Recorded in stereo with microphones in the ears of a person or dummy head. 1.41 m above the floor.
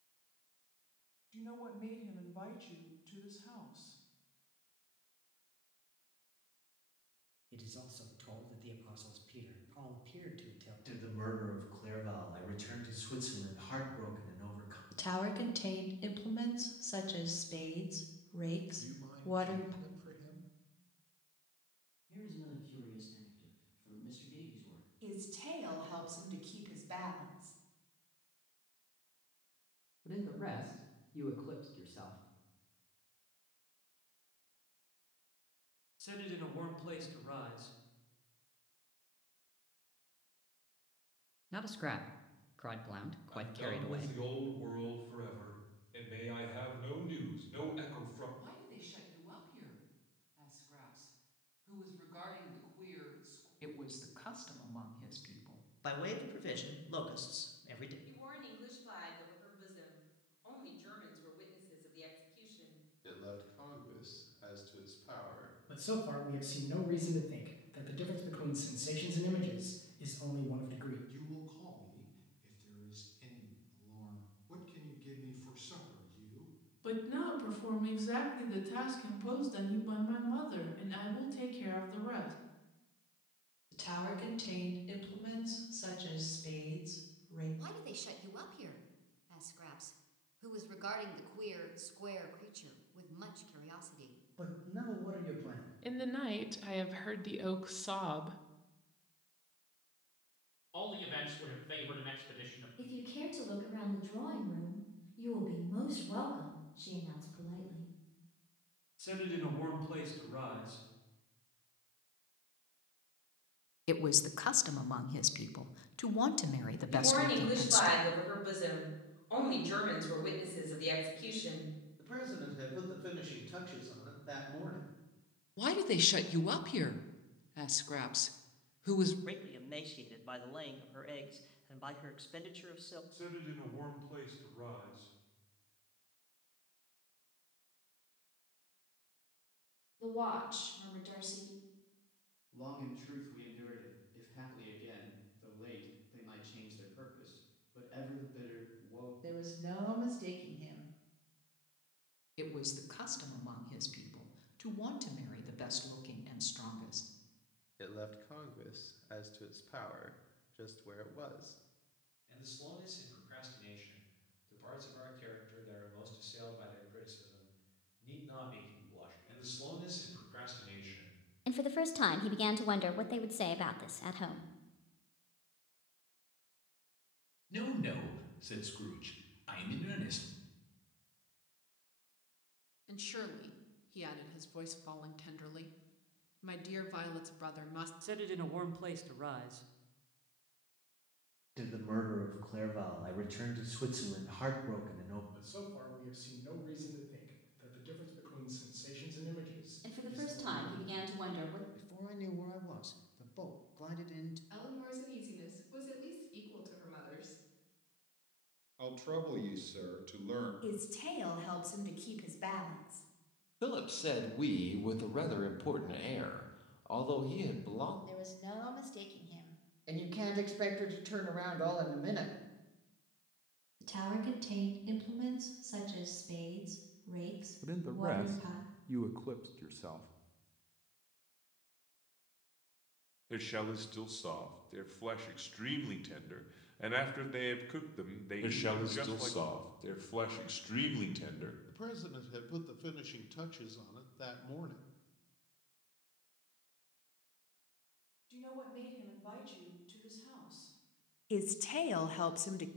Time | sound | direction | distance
1.3 | a woman speaking | 20° left (ahead or behind) | 1.7 m
7.5 | a man speaking | 30° right (ahead or behind) | 1.8 m
10.8 | a man speaking | 45° left (ahead or behind) | 5 m
14.9 | a woman speaking | 15° left (ahead or behind) | 1.3 m
18.8 | a man speaking | 75° right (ahead or behind) | 2.0 m
22.1 | a man speaking | 45° left (ahead or behind) | 3 m
25.0 | a woman speaking | 35° right (ahead or behind) | 3 m
30.1 | a man speaking | 30° left (ahead or behind) | 1.5 m
36.0 | a man speaking | 80° left | 2 m
41.5 | a man speaking | centre (ahead or behind) | 0.6 m
43.3 | a man speaking | 35° left (ahead or behind) | 5.5 m
48.4 | a woman speaking | 10° right (ahead or behind) | 3.5 m
53.6 | a woman speaking | 5° left (ahead or behind) | 1.4 m
55.8 | a man speaking | 55° left (ahead or behind) | 1.5 m
58.0 | a woman speaking | 70° left (ahead or behind) | 4.5 m
63.0 | a man speaking | 25° left (ahead or behind) | 3 m
65.7 | a man speaking | 70° left (ahead or behind) | 1.7 m
71.1 | a man speaking | 5° left (ahead or behind) | 5 m
76.8 | a woman speaking | 65° left (ahead or behind) | 2.5 m
83.7 | a woman speaking | 50° left (ahead or behind) | 5 m
87.6 | a woman speaking | 75° right (ahead or behind) | 1.1 m
94.4 | a man speaking | 20° right (ahead or behind) | 1.8 m
95.8 | a woman speaking | centre (ahead or behind) | 0.6 m
100.7 | a man speaking | 15° left (ahead or behind) | 5 m
102.8 | a woman speaking | 15° left (ahead or behind) | 3 m
109.0 | a man speaking | 75° left (ahead or behind) | 3 m
113.9 | a woman speaking | 70° left (ahead or behind) | 0.7 m
116.9 | a woman speaking | 50° left (ahead or behind) | 5 m
122.0 | a man speaking | 5° right (ahead or behind) | 2.5 m
125.6 | a woman speaking | 45° left (ahead or behind) | 0.7 m
129.2 | a man speaking | 5° left (ahead or behind) | 0.8 m
133.1 | a man speaking | 10° left (ahead or behind) | 3.5 m
140.0 | a woman speaking | 45° left (ahead or behind) | 4 m
142.5 | a man speaking | 70° left (ahead or behind) | 5.5 m
149.2 | a woman speaking | 45° right (ahead or behind) | 1.0 m
152.4 | a woman speaking | 60° left (ahead or behind) | 1.4 m
157.8 | a man speaking | 10° left (ahead or behind) | 0.8 m
162.3 | a man speaking | 55° left (ahead or behind) | 4.5 m
169.3 | a man speaking | 35° left (ahead or behind) | 4 m
171.5 | a woman speaking | 30° left (ahead or behind) | 0.5 m
177.5 | a man speaking | 45° left (ahead or behind) | 2 m
182.9 | a woman speaking | 80° left | 0.9 m
188.0 | a man speaking | 50° right (ahead or behind) | 0.7 m
191.6 | a man speaking | 10° right (ahead or behind) | 1.2 m
195.3 | a man speaking | 25° left (ahead or behind) | 3.5 m
199.8 | a woman speaking | 25° right (ahead or behind) | 3 m
201.8 | a man speaking | 35° left (ahead or behind) | 1.0 m
204.5 | a woman speaking | 75° left (ahead or behind) | 5 m
208.8 | a man speaking | 45° right (ahead or behind) | 1.1 m
210.6 | a woman speaking | 45° left (ahead or behind) | 1.3 m
213.6 | a woman speaking | 35° left (ahead or behind) | 0.9 m
218.1 | a woman speaking | 20° left (ahead or behind) | 1.2 m
219.9 | a woman speaking | 25° right (ahead or behind) | 1.6 m
223.8 | a woman speaking | 70° right (ahead or behind) | 1.8 m
227.6 | a man speaking | 10° right (ahead or behind) | 0.5 m
233.3 | a man speaking | 5° right (ahead or behind) | 0.9 m
238.4 | a man speaking | 25° left (ahead or behind) | 1.0 m
241.7 | a man speaking | 25° left (ahead or behind) | 0.7 m
248.3 | a woman speaking | 25° left (ahead or behind) | 3.5 m
251.3 | a woman speaking | 40° left (ahead or behind) | 0.6 m